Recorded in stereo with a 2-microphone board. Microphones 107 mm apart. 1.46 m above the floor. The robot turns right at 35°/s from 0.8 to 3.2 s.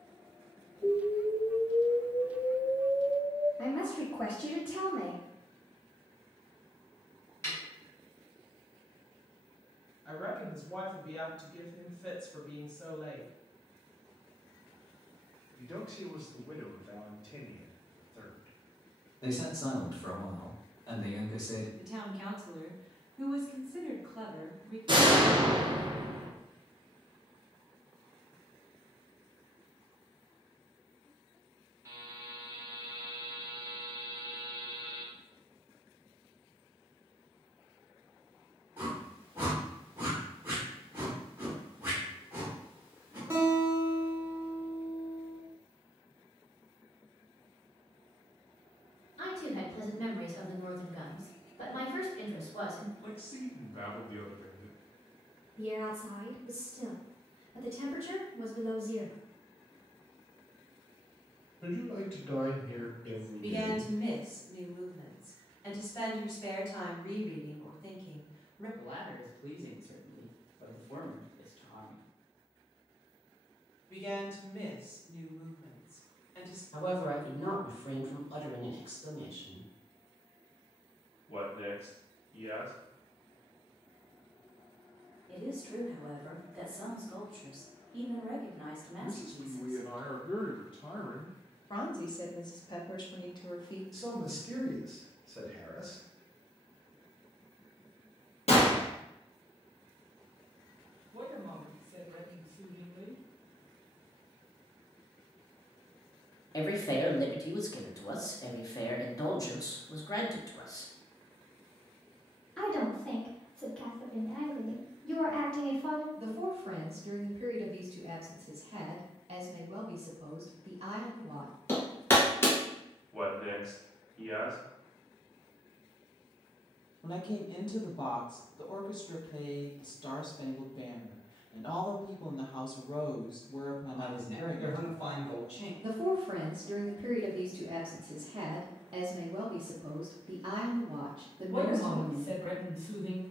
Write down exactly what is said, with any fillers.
I must request you to tell me. I reckon his wife would be apt to give him fits for being so late. Eudoxia was the widow of Valentinian the third. They sat silent for a while, and the younger said, the town councillor, who was considered clever, had pleasant memories of the northern guns, but my first interest was in... Like Seaton, babbled the other bandit. The air outside was still, but the temperature was below zero. Would you like to dine here every day? Began to miss new movements, and to spend her spare time rereading or thinking. The latter is pleasing, certainly, but the former is charming. Began to miss new movements. However, I could not refrain from uttering an exclamation. What next? He asked. It is true, however, that some sculptures even recognized masterpieces. Missus Louis and I are very retiring. Phronsie, said Missus Pepper, springing to her feet. So mysterious, said Harris. Wait a moment, said Reckon soothingly. Every fair liberty was given to us, every fair indulgence was granted to us. I don't think, said Catherine angrily, you are acting a fool. The four friends, during the period of these two absences, had, as may well be supposed, the eye on the watch. What next? He asked. When I came into the box, the orchestra played the Star-Spangled Banner, and all the people in the house rose, whereupon I was very there hung a fine gold chain. The four friends, during the period of these two absences, had, as may well be supposed, the eye on the watch. The Wait a moment, said Breton, soothing.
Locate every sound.
0.8 s an explosion: 5° left, 1.5 m; by 3.5 s 90° left, 1.5 m
3.6 s a woman speaking: 20° left (ahead or behind), 0.5 m
7.4 s a snare drum: 25° left (ahead or behind), 1.7 m
10.1 s a woman speaking: 5° left (ahead or behind), 1.2 m
15.6 s a man speaking: 25° left (ahead or behind), 0.9 m
19.2 s a man speaking: 35° left (ahead or behind), 1.1 m
21.8 s a woman speaking: 5° right (ahead or behind), 1.1 m
24.9 s a door slam: 50° right (ahead or behind), 0.5 m
31.9 s a buzzer: 25° right (ahead or behind), 0.6 m
38.8 s a whoosh: 20° right (ahead or behind), 1.1 m
43.3 s a guitar: 20° right (ahead or behind), 0.9 m
49.2 s a woman speaking: 80° left, 1.2 m
53.0 s a man speaking: 60° left (ahead or behind), 0.9 m
55.6 s a woman speaking: 90° left, 1.5 m
61.6 s a man speaking: 10° left (ahead or behind), 1.0 m
63.4 s a woman speaking: 20° left (ahead or behind), 1.3 m
68.8 s a man speaking: 70° left (ahead or behind), 1.1 m
73.9 s a woman speaking: 25° left (ahead or behind), 1.2 m
76.7 s a woman speaking: 80° left, 1.1 m
81.3 s a man speaking: 80° left, 1.4 m
85.3 s a woman speaking: 5° left (ahead or behind), 1.1 m
89.0 s a man speaking: 50° left (ahead or behind), 0.6 m
91.7 s a woman speaking: 40° left (ahead or behind), 0.6 m
93.9 s a man speaking: centre (ahead or behind), 0.8 m
98.5 s a gunshot: 75° left (ahead or behind), 0.6 m
101.1 s a man speaking: 65° right (ahead or behind), 0.9 m
106.5 s a man speaking: 35° left (ahead or behind), 0.6 m
112.6 s a woman speaking: 10° left (ahead or behind), 0.8 m
116.2 s a woman speaking: 75° right (ahead or behind), 1.0 m
121.7 s hammering: 20° left (ahead or behind), 0.6 m
123.1 s a man speaking: 5° left (ahead or behind), 1.1 m
127.0 s a woman speaking: 45° left (ahead or behind), 0.6 m
133.9 s a man speaking: 90° left, 1.4 m
135.8 s a woman speaking: 45° right (ahead or behind), 0.5 m
141.5 s a man speaking: 80° left, 1.4 m